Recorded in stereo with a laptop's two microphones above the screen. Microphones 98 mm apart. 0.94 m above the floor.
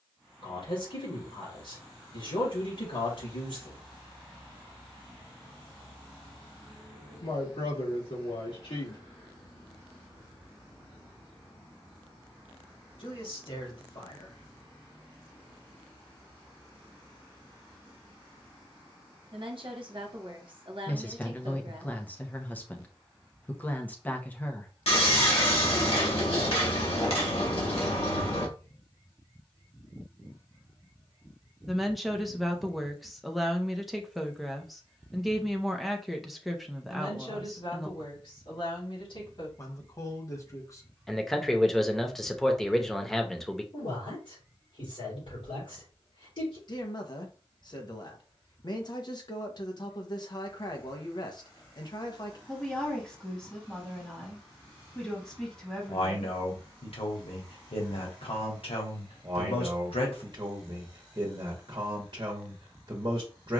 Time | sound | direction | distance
0.4 | a man speaking | 60° left (ahead or behind) | 3 m
7.2 | a woman speaking | 70° left (ahead or behind) | 2.5 m
13.0 | a man speaking | 70° left (ahead or behind) | 3 m
19.3 | a woman speaking | 55° right (ahead or behind) | 1.1 m
20.9 | a woman speaking | 15° left (ahead or behind) | 0.6 m
24.9 | sawing | 75° left (ahead or behind) | 1.7 m
31.7 | a woman speaking | centre (ahead or behind) | 0.5 m
36.9 | a woman speaking | 60° left (ahead or behind) | 2.5 m
39.6 | a man speaking | 30° left (ahead or behind) | 1.0 m
41.1 | a man speaking | 5° left (ahead or behind) | 0.8 m
43.7 | a man speaking | 75° left (ahead or behind) | 3 m
46.7 | a man speaking | 45° left (ahead or behind) | 0.8 m
52.5 | a woman speaking | 10° left (ahead or behind) | 1.1 m
55.9 | a man speaking | 75° left (ahead or behind) | 1.6 m
59.2 | a man speaking | 40° right (ahead or behind) | 1.0 m